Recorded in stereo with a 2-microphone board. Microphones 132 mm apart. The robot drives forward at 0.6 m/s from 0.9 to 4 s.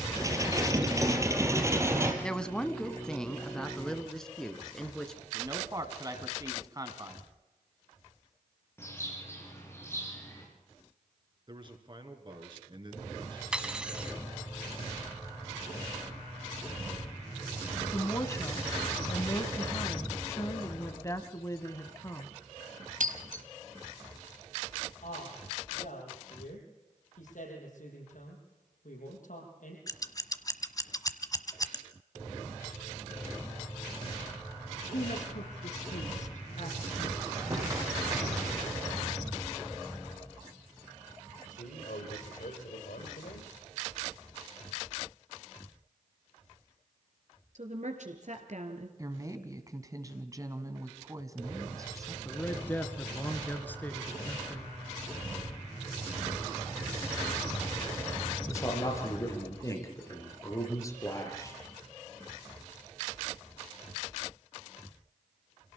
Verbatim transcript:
There was one good thing about the little dispute, in which to no part could I perceive its confines. There was a final buzz, and then the more so, and most behind, Simon went back the way they had come. Ah, well, dear, he said in a soothing tone, we won't talk any... Who has cooked this feast? Asked See how this spreads so hard today? So the merchant sat down and... There may be a contingent of gentlemen with poison arrows or something. The Red Death had long devastated the country. This ought not to be written in ink, but in golden splash.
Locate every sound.
0.1 s dishes clattering: 25° right (ahead or behind), 2.5 m; by 2.1 s 20° right (ahead or behind), 3 m
2.2 s a woman speaking: 5° left (ahead or behind), 1.1 m
5.3 s a man speaking: 30° right (ahead or behind), 2.0 m
8.8 s a bird: 20° left (ahead or behind), 8 m
11.5 s a man speaking: 35° right (ahead or behind), 3 m
13.5 s cutlery clinking: 10° right (ahead or behind), 0.8 m
17.9 s a woman speaking: 25° left (ahead or behind), 1.1 m
23.0 s breaking glass: 80° right, 1.1 m
25.0 s a woman speaking: 80° left, 8.5 m
29.9 s scissors: 30° left (ahead or behind), 1.3 m
34.9 s a woman speaking: 65° left (ahead or behind), 3 m
37.2 s crumpling: 25° right (ahead or behind), 9 m
41.3 s a man speaking: 75° left (ahead or behind), 7 m
47.5 s a woman speaking: 65° right (ahead or behind), 3 m
49.0 s a woman speaking: 25° right (ahead or behind), 1.7 m
52.2 s a man speaking: 15° left (ahead or behind), 2.5 m
58.5 s a man speaking: 25° left (ahead or behind), 4.5 m